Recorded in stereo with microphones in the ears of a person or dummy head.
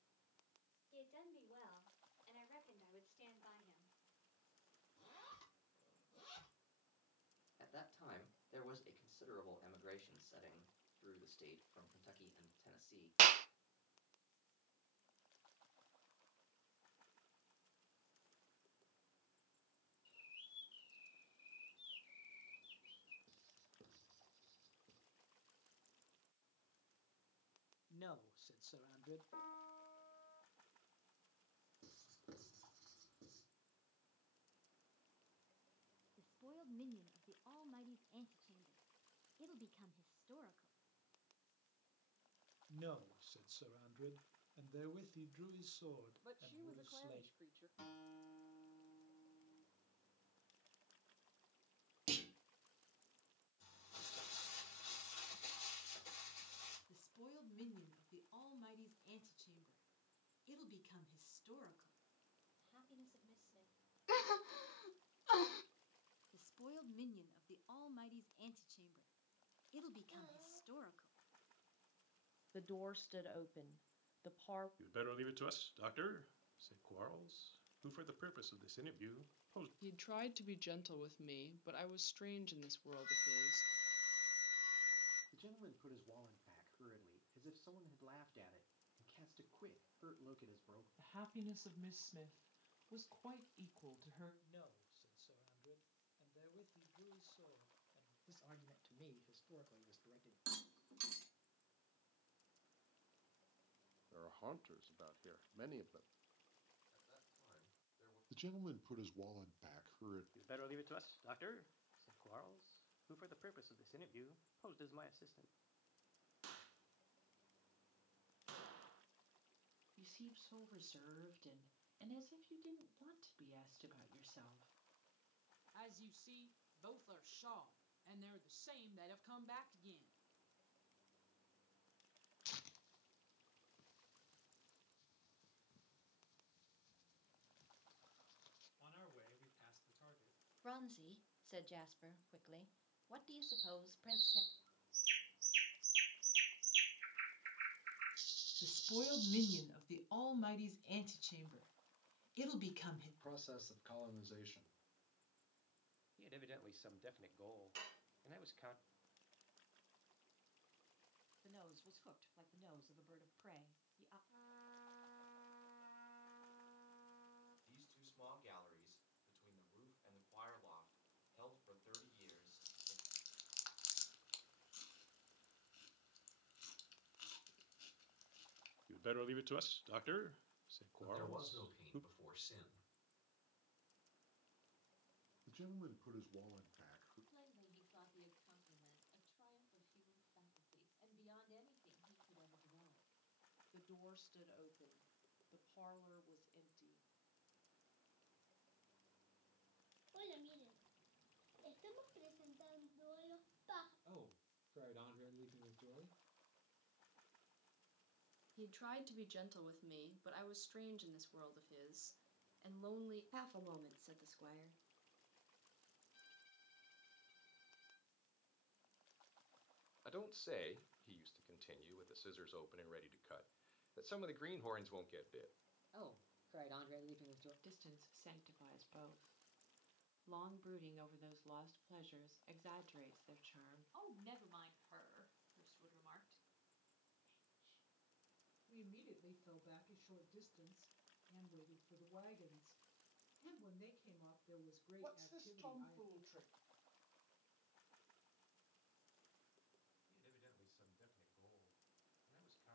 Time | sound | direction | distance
0.9 | a woman speaking | 45° left (ahead or behind) | 5.5 m
5.0 | a zipper | 30° left (ahead or behind) | 3.5 m
7.6 | a man speaking | 40° left (ahead or behind) | 3.5 m
13.2 | a clap | 45° right (ahead or behind) | 0.5 m
20.1 | a bird | 30° left (ahead or behind) | 3 m
23.3 | writing | 45° right (ahead or behind) | 2 m
27.9 | a man speaking | 70° left (ahead or behind) | 0.8 m
29.3 | a piano | 45° left (ahead or behind) | 1.1 m
31.8 | writing | 65° right (ahead or behind) | 3 m
36.2 | a woman speaking | 5° right (ahead or behind) | 0.5 m
42.7 | a man speaking | 75° right (ahead or behind) | 1.4 m
46.2 | a woman speaking | 15° right (ahead or behind) | 0.9 m
47.8 | a guitar | 35° left (ahead or behind) | 4 m
52.1 | a clunk | 35° right (ahead or behind) | 1.9 m
53.6 | crumpling | 40° left (ahead or behind) | 5 m
56.9 | a woman speaking | 70° left (ahead or behind) | 2 m
62.6 | a woman speaking | 5° left (ahead or behind) | 2.5 m
64.1 | a gasp | 60° left (ahead or behind) | 0.9 m
66.3 | a woman speaking | 80° left | 0.7 m
70.1 | a child speaking | 35° right (ahead or behind) | 1.0 m
72.5 | a woman speaking | 10° left (ahead or behind) | 0.9 m
74.8 | a man speaking | 80° right | 0.9 m
79.8 | a woman speaking | 50° left (ahead or behind) | 0.6 m
82.6 | a flute | 40° left (ahead or behind) | 0.8 m
85.3 | a man speaking | 20° right (ahead or behind) | 1.0 m
91.0 | a woman speaking | 15° right (ahead or behind) | 1.8 m
94.4 | a man speaking | 70° left (ahead or behind) | 1.7 m
98.3 | a man speaking | centre (ahead or behind) | 1.6 m
100.5 | a rattle | 80° right | 3 m
104.1 | a man speaking | 20° right (ahead or behind) | 0.5 m
106.9 | a man speaking | 30° left (ahead or behind) | 6 m
108.3 | a man speaking | 30° right (ahead or behind) | 0.6 m
110.3 | a man speaking | 20° left (ahead or behind) | 0.7 m
116.4 | a gunshot | 65° right (ahead or behind) | 0.7 m
120.0 | a woman speaking | 40° right (ahead or behind) | 1.3 m
125.7 | a woman speaking | 70° right (ahead or behind) | 1.2 m
132.4 | tearing paper | 55° left (ahead or behind) | 0.6 m
138.8 | a man speaking | 50° left (ahead or behind) | 4 m
140.6 | a woman speaking | 5° left (ahead or behind) | 1.3 m
143.4 | a bird | 70° right (ahead or behind) | 1.8 m
148.6 | a woman speaking | 70° left (ahead or behind) | 1.9 m
153.2 | a man speaking | 10° left (ahead or behind) | 2.5 m
156.2 | a man speaking | 10° right (ahead or behind) | 1.2 m
157.8 | dishes clattering | 60° right (ahead or behind) | 1.7 m
161.4 | a man speaking | 10° right (ahead or behind) | 1.3 m
164.3 | a trumpet | 65° right (ahead or behind) | 3.5 m
167.7 | a man speaking | 40° left (ahead or behind) | 5.5 m
171.9 | chewing | 75° left (ahead or behind) | 1.1 m
178.9 | a man speaking | 50° right (ahead or behind) | 0.7 m
181.0 | a man speaking | 30° left (ahead or behind) | 5.5 m
185.5 | a man speaking | 85° right | 1.1 m
187.3 | a woman speaking | 35° left (ahead or behind) | 4 m
193.7 | a woman speaking | 50° left (ahead or behind) | 1.7 m
200.1 | a child speaking | 40° right (ahead or behind) | 0.9 m
204.1 | a man speaking | 40° right (ahead or behind) | 1.6 m
208.6 | a woman speaking | 65° right (ahead or behind) | 1.4 m
213.3 | a woman speaking | 50° right (ahead or behind) | 1.4 m
216.1 | a violin | 40° left (ahead or behind) | 4.5 m
220.1 | a man speaking | 10° left (ahead or behind) | 0.9 m
225.9 | a man speaking | 25° right (ahead or behind) | 1.9 m
227.6 | a woman speaking | 35° right (ahead or behind) | 1.1 m
233.9 | a woman speaking | 30° right (ahead or behind) | 2.5 m
237.2 | whispering | 30° right (ahead or behind) | 0.9 m
238.7 | a woman speaking | 20° left (ahead or behind) | 4.5 m
245.0 | a woman speaking | 20° right (ahead or behind) | 2.5 m
250.1 | a man speaking | 45° left (ahead or behind) | 6 m